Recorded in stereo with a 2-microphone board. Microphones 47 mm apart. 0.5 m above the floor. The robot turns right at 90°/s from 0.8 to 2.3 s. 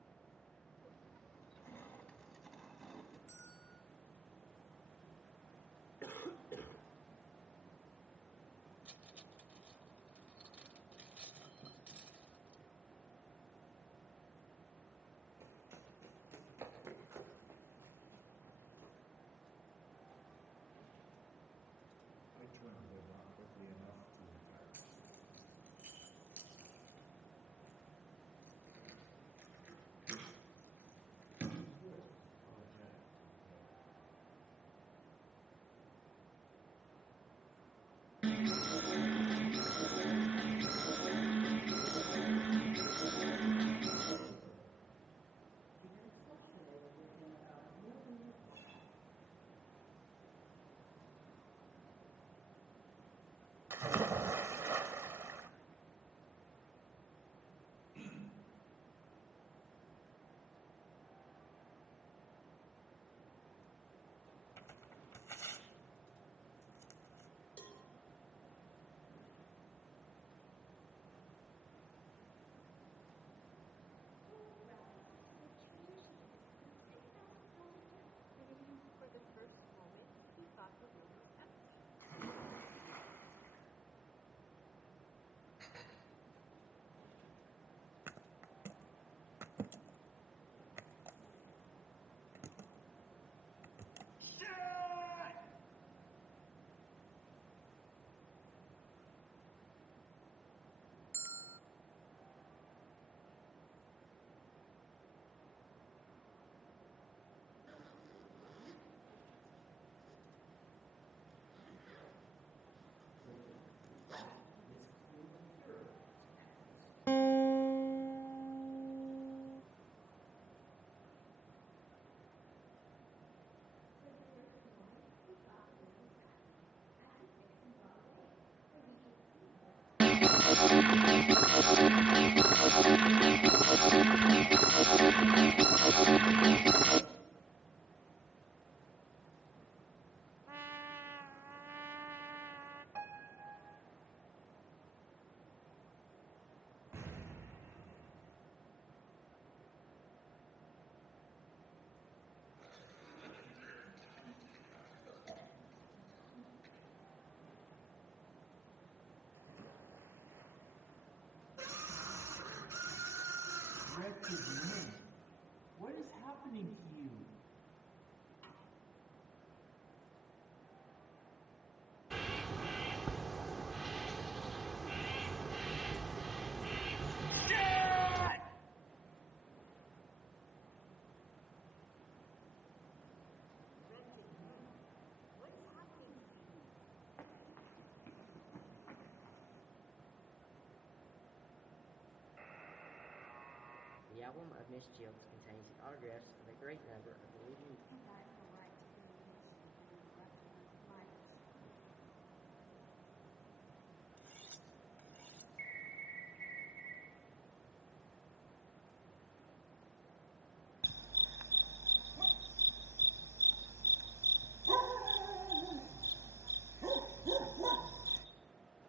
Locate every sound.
1.3 s crushing: 85° left, 3 m; by 3.2 s 175° left, 3 m
3.3 s a bell: 55° left (ahead or behind), 0.7 m
6.0 s a cough: 45° left (ahead or behind), 1.6 m
8.8 s cutlery clinking: 25° right (ahead or behind), 1.3 m
15.4 s running footsteps: 70° right (ahead or behind), 5 m; by 18.9 s 50° right (ahead or behind), 4 m
22.3 s a man speaking: 80° right, 7 m
24.7 s keys jangling: 30° right (ahead or behind), 7 m
31.6 s a man speaking: 20° right (ahead or behind), 7 m
38.2 s an alarm: 20° right (ahead or behind), 6 m
44.2 s laughter: 70° left (ahead or behind), 6 m
45.8 s a woman speaking: 40° right (ahead or behind), 7.5 m
48.4 s a guitar: 85° right, 7.5 m
53.7 s a splash: 75° right (ahead or behind), 1.2 m
57.9 s throat clearing: 10° left (ahead or behind), 8.5 m
64.6 s tearing paper: 75° left (ahead or behind), 1.4 m
67.6 s a cowbell: 30° left (ahead or behind), 4.5 m
74.3 s a woman speaking: 25° right (ahead or behind), 9 m
79.0 s a woman speaking: 55° left (ahead or behind), 1.6 m
82.0 s a splash: 50° left (ahead or behind), 5.5 m
85.6 s dishes clattering: centre (ahead or behind), 5 m
88.1 s a thud: 60° right (ahead or behind), 0.6 m
94.2 s a shout: 40° left (ahead or behind), 5 m
101.1 s a bell: 60° right (ahead or behind), 0.6 m
107.7 s a zipper: centre (ahead or behind), 5.5 m
113.2 s a man speaking: 45° left (ahead or behind), 7 m
117.1 s a guitar: 50° left (ahead or behind), 0.6 m
124.0 s a woman speaking: 40° right (ahead or behind), 8.5 m
130.0 s an alarm: 20° right (ahead or behind), 0.6 m
140.5 s a trumpet: 55° right (ahead or behind), 0.6 m
142.9 s a piano: 60° right (ahead or behind), 0.8 m
146.9 s an explosion: 60° right (ahead or behind), 9 m
152.6 s a cough: centre (ahead or behind), 7 m
159.3 s a splash: 60° right (ahead or behind), 4 m
161.6 s a scream: 75° right (ahead or behind), 5 m
163.9 s a man speaking: 60° left (ahead or behind), 3.5 m
168.4 s a snare drum: 50° left (ahead or behind), 6 m
172.1 s a bird: 15° left (ahead or behind), 0.7 m
177.3 s a shout: 45° left (ahead or behind), 1.6 m
183.8 s a man speaking: 50° left (ahead or behind), 7 m
187.2 s running footsteps: 45° left (ahead or behind), 6 m; by 189.6 s 70° left (ahead or behind), 5.5 m
192.4 s a buzzer: 5° left (ahead or behind), 3 m
194.1 s a man speaking: 25° left (ahead or behind), 1.5 m
197.9 s a woman speaking: 75° left (ahead or behind), 4.5 m
204.2 s cutlery clinking: 30° left (ahead or behind), 1.3 m
205.6 s an alarm: 40° left (ahead or behind), 8.5 m
210.8 s a dog barking: 85° right, 0.9 m